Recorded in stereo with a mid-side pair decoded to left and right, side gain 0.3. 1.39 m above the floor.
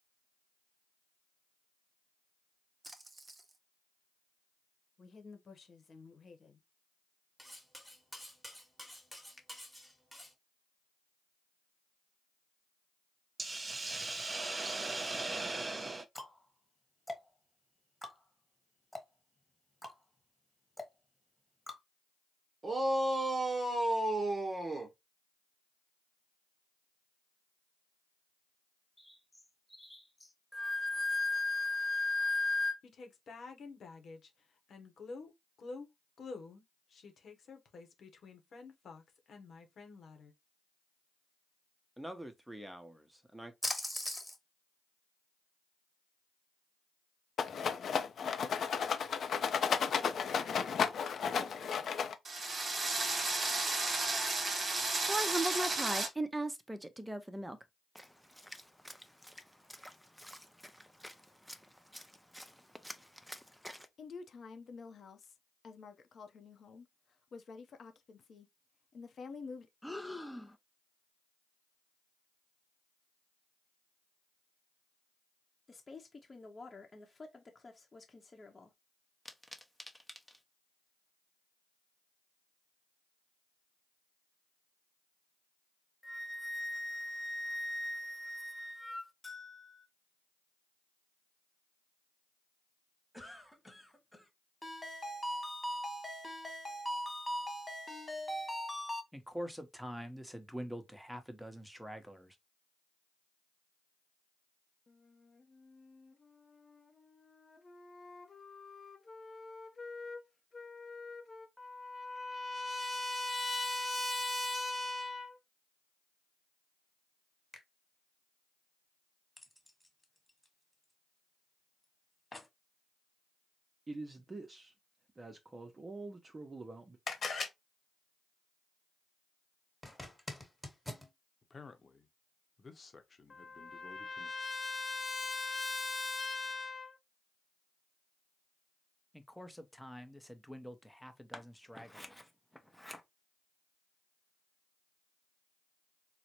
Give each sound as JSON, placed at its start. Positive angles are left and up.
{"t": 2.8, "sound": "a splash", "azimuth_deg": -35, "distance_m": 0.8}
{"t": 5.0, "sound": "a woman speaking", "azimuth_deg": 55, "distance_m": 1.0}
{"t": 7.4, "sound": "cutlery clinking", "azimuth_deg": -5, "distance_m": 1.5}
{"t": 9.4, "sound": "a finger snap", "azimuth_deg": 20, "distance_m": 0.8}
{"t": 13.4, "sound": "a hiss", "azimuth_deg": -35, "distance_m": 0.6}
{"t": 16.1, "sound": "ticking", "azimuth_deg": 5, "distance_m": 1.5}
{"t": 22.6, "sound": "a shout", "azimuth_deg": -40, "distance_m": 0.9}
{"t": 29.0, "sound": "a bird", "azimuth_deg": 10, "distance_m": 1.4}
{"t": 30.5, "sound": "a flute", "azimuth_deg": 5, "distance_m": 1.4}
{"t": 32.8, "sound": "a woman speaking", "azimuth_deg": 70, "distance_m": 1.0}
{"t": 42.0, "sound": "a man speaking", "azimuth_deg": -10, "distance_m": 0.9}
{"t": 43.6, "sound": "a splash", "azimuth_deg": 5, "distance_m": 1.4}
{"t": 47.4, "sound": "a rattle", "azimuth_deg": 70, "distance_m": 0.6}
{"t": 52.2, "sound": "a drill", "azimuth_deg": -50, "distance_m": 1.1}
{"t": 55.1, "sound": "a woman speaking", "azimuth_deg": -20, "distance_m": 0.7}
{"t": 58.0, "sound": "a splash", "azimuth_deg": -5, "distance_m": 0.5}
{"t": 64.0, "sound": "a woman speaking", "azimuth_deg": 65, "distance_m": 0.7}
{"t": 69.8, "sound": "breathing", "azimuth_deg": 5, "distance_m": 0.6}
{"t": 75.7, "sound": "a woman speaking", "azimuth_deg": 35, "distance_m": 0.9}
{"t": 79.2, "sound": "a pop", "azimuth_deg": 10, "distance_m": 0.8}
{"t": 86.0, "sound": "a flute", "azimuth_deg": 0, "distance_m": 0.5}
{"t": 89.2, "sound": "a bell", "azimuth_deg": 20, "distance_m": 0.9}
{"t": 93.1, "sound": "a cough", "azimuth_deg": 5, "distance_m": 1.5}
{"t": 94.6, "sound": "a ringtone", "azimuth_deg": 10, "distance_m": 1.4}
{"t": 99.1, "sound": "a man speaking", "azimuth_deg": -5, "distance_m": 0.9}
{"t": 104.9, "sound": "a flute", "azimuth_deg": 40, "distance_m": 0.6}
{"t": 111.6, "sound": "a trumpet", "azimuth_deg": 0, "distance_m": 1.5}
{"t": 117.5, "sound": "a finger snap", "azimuth_deg": 5, "distance_m": 1.3}
{"t": 119.4, "sound": "keys jangling", "azimuth_deg": 15, "distance_m": 1.4}
{"t": 123.9, "sound": "a man speaking", "azimuth_deg": -40, "distance_m": 0.7}
{"t": 127.1, "sound": "a camera shutter", "azimuth_deg": 60, "distance_m": 1.1}
{"t": 129.8, "sound": "a zipper", "azimuth_deg": 0, "distance_m": 1.4}
{"t": 131.4, "sound": "a man speaking", "azimuth_deg": 40, "distance_m": 0.9}
{"t": 133.3, "sound": "a trumpet", "azimuth_deg": 40, "distance_m": 0.7}
{"t": 139.1, "sound": "a man speaking", "azimuth_deg": 0, "distance_m": 0.7}
{"t": 141.3, "sound": "scissors", "azimuth_deg": 0, "distance_m": 0.7}